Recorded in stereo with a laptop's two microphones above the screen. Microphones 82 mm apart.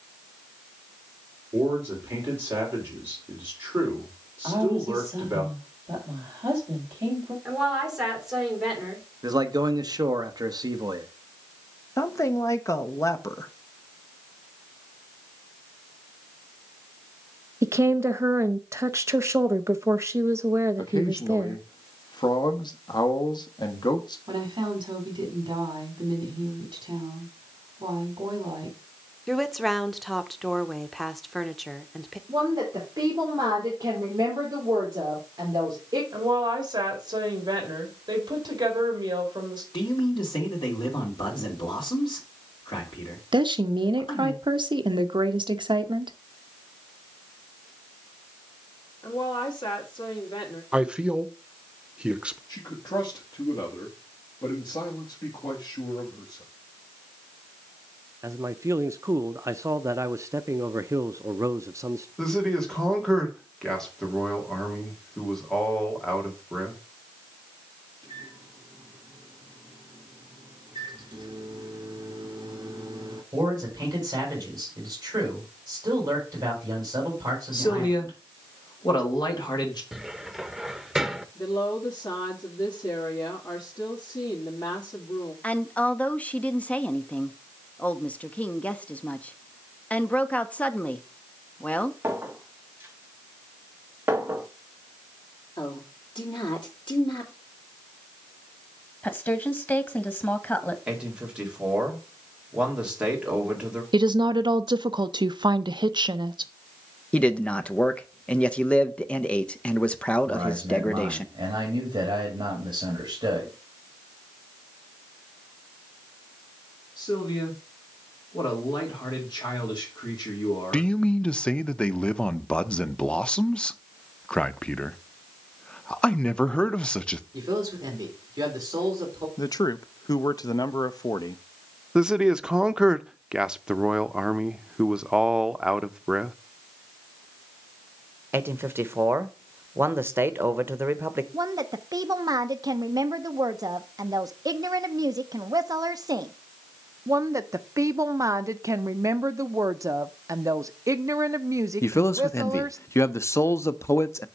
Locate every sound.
1.5 s a man speaking: 30° right (ahead or behind), 4 m
4.4 s a woman speaking: 35° right (ahead or behind), 3.5 m
7.5 s a woman speaking: 5° right (ahead or behind), 2.5 m
9.2 s a man speaking: 55° right (ahead or behind), 0.7 m
12.0 s a woman speaking: 40° left (ahead or behind), 0.7 m
17.6 s a woman speaking: 35° right (ahead or behind), 0.6 m
20.8 s a man speaking: 65° left (ahead or behind), 1.2 m
24.3 s a woman speaking: 65° right (ahead or behind), 2.5 m
29.3 s a woman speaking: centre (ahead or behind), 0.8 m
32.3 s a woman speaking: 45° right (ahead or behind), 3 m
36.1 s a woman speaking: 60° right (ahead or behind), 2 m
39.7 s a man speaking: 80° left, 3 m
43.3 s a woman speaking: 75° right (ahead or behind), 0.8 m
49.0 s a woman speaking: 80° left, 2.5 m
50.7 s a man speaking: 10° right (ahead or behind), 0.9 m
52.5 s a man speaking: 65° left (ahead or behind), 1.8 m
58.2 s a man speaking: 40° right (ahead or behind), 0.5 m
62.2 s a man speaking: 5° left (ahead or behind), 1.9 m
68.0 s a microwave: 70° right (ahead or behind), 2.5 m
73.3 s a man speaking: 45° right (ahead or behind), 4 m
77.5 s a man speaking: 60° left (ahead or behind), 1.9 m
79.9 s a cupboard door: 5° right (ahead or behind), 0.7 m
81.3 s a woman speaking: 70° left (ahead or behind), 2 m
85.4 s a woman speaking: 20° left (ahead or behind), 0.6 m
92.0 s a clink: 25° right (ahead or behind), 1.2 m
95.6 s a woman speaking: 70° left (ahead or behind), 2.5 m
99.0 s a woman speaking: 20° left (ahead or behind), 1.3 m
100.9 s a man speaking: 10° right (ahead or behind), 1.8 m
103.9 s a woman speaking: 65° right (ahead or behind), 0.5 m
107.1 s a man speaking: 15° left (ahead or behind), 0.5 m
110.3 s a man speaking: 60° right (ahead or behind), 2 m
117.0 s a man speaking: 70° left (ahead or behind), 2.5 m
120.7 s a man speaking: 15° left (ahead or behind), 0.6 m
127.3 s a man speaking: 45° right (ahead or behind), 2.5 m
129.4 s a man speaking: 50° left (ahead or behind), 0.5 m
131.9 s a man speaking: 10° right (ahead or behind), 0.5 m
138.3 s a man speaking: 30° right (ahead or behind), 0.7 m
141.3 s a woman speaking: 50° right (ahead or behind), 0.6 m
147.1 s a woman speaking: 40° right (ahead or behind), 0.5 m
151.8 s a man speaking: 35° left (ahead or behind), 0.6 m